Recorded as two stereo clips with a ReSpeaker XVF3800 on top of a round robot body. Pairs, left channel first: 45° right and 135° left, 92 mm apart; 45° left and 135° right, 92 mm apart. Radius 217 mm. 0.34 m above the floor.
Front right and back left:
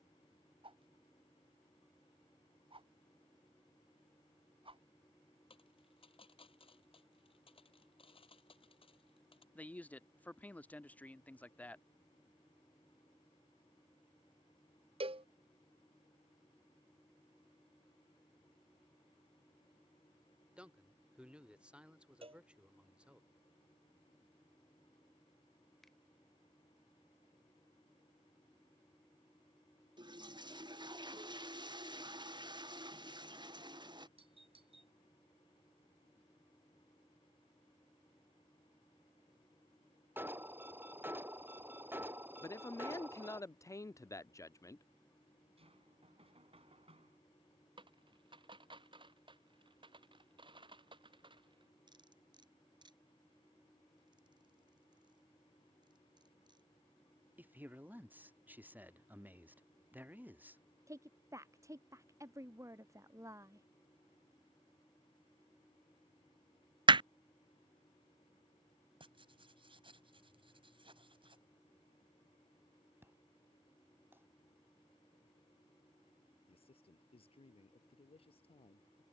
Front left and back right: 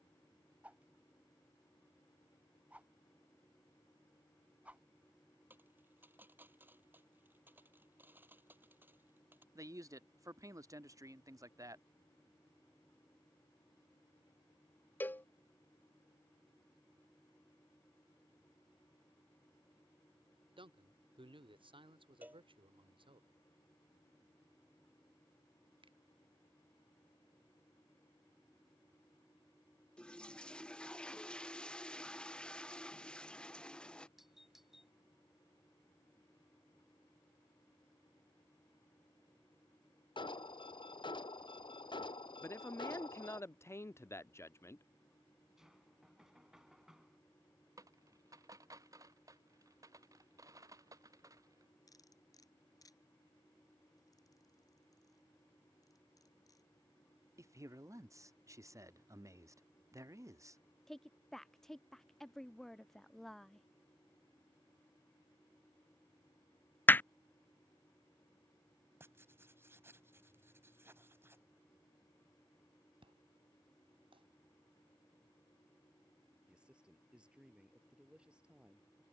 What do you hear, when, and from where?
0.6 s a whoosh: 150° left
5.5 s a dropped coin: 65° right
9.6 s a man speaking: 110° right
15.0 s a cowbell: 115° left
20.6 s a man speaking: 145° right
22.2 s a cowbell: 155° left
25.8 s a finger snap: 130° right
30.0 s a toilet flushing: 125° left
34.2 s a doorbell: 140° left
40.2 s an alarm: 70° left
42.4 s a man speaking: 5° right
45.6 s knocking: 140° left
47.8 s a dropped coin: 170° left
51.9 s cutlery clinking: 95° left
57.4 s a man speaking: 165° right
60.9 s a woman speaking: 130° left
66.9 s hammering: 115° left
69.0 s writing: 160° left
73.0 s an explosion: 160° right
76.5 s a man speaking: 55° right